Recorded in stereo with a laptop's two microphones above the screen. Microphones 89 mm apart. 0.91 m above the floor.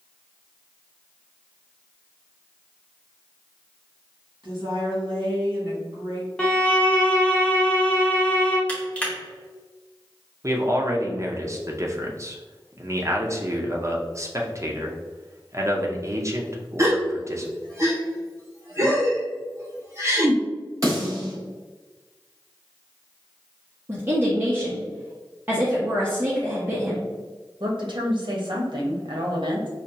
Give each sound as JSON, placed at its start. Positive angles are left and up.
{"t": 4.4, "sound": "a woman speaking", "side_deg": -65, "distance_m": 1.9}
{"t": 6.4, "sound": "a violin", "side_deg": 10, "distance_m": 0.6}
{"t": 8.7, "sound": "crushing", "side_deg": 15, "distance_m": 0.8}
{"t": 10.4, "sound": "a man speaking", "side_deg": -35, "distance_m": 0.5}
{"t": 16.8, "sound": "a gasp", "side_deg": -30, "distance_m": 0.9}
{"t": 20.8, "sound": "a snare drum", "side_deg": -35, "distance_m": 1.9}
{"t": 23.9, "sound": "a woman speaking", "side_deg": -25, "distance_m": 0.6}
{"t": 27.6, "sound": "a woman speaking", "side_deg": -60, "distance_m": 1.0}